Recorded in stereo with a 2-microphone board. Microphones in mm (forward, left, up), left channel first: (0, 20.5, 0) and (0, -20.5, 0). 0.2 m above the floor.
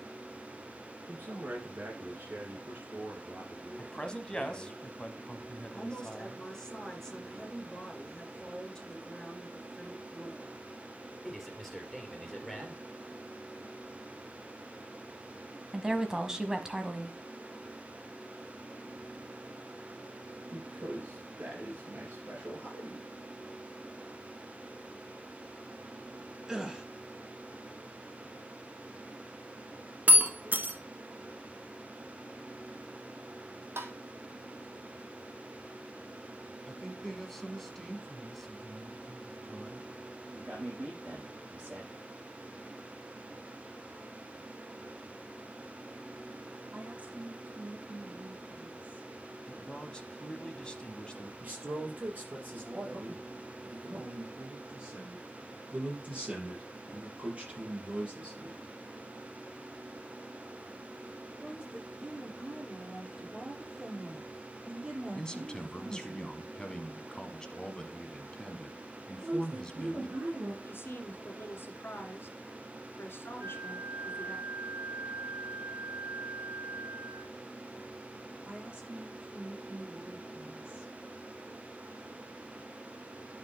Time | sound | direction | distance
1.1 | a man speaking | 50° right (ahead or behind) | 2.5 m
3.8 | a man speaking | 20° left (ahead or behind) | 1.1 m
5.7 | a woman speaking | 10° left (ahead or behind) | 3 m
11.2 | a man speaking | 5° right (ahead or behind) | 3.5 m
15.7 | a woman speaking | 15° right (ahead or behind) | 1.1 m
20.5 | a man speaking | 45° right (ahead or behind) | 4 m
26.5 | a gasp | 10° right (ahead or behind) | 1.6 m
30.1 | breaking glass | 45° right (ahead or behind) | 1.2 m
33.8 | tapping | 75° right (ahead or behind) | 1.1 m
36.7 | a man speaking | 5° left (ahead or behind) | 2.0 m
40.3 | a man speaking | 35° right (ahead or behind) | 7 m
46.7 | a woman speaking | 30° right (ahead or behind) | 1.6 m
49.5 | a man speaking | 20° left (ahead or behind) | 1.0 m
51.4 | a man speaking | 40° right (ahead or behind) | 5 m
54.4 | a man speaking | 25° right (ahead or behind) | 3.5 m
55.7 | a man speaking | 35° right (ahead or behind) | 5.5 m
61.3 | a woman speaking | 25° right (ahead or behind) | 5.5 m
65.2 | a man speaking | 15° left (ahead or behind) | 1.3 m
69.1 | a woman speaking | 50° right (ahead or behind) | 3 m
70.6 | a woman speaking | 60° left (ahead or behind) | 2.5 m
73.4 | a flute | 45° right (ahead or behind) | 5.5 m
78.5 | a woman speaking | 30° right (ahead or behind) | 6 m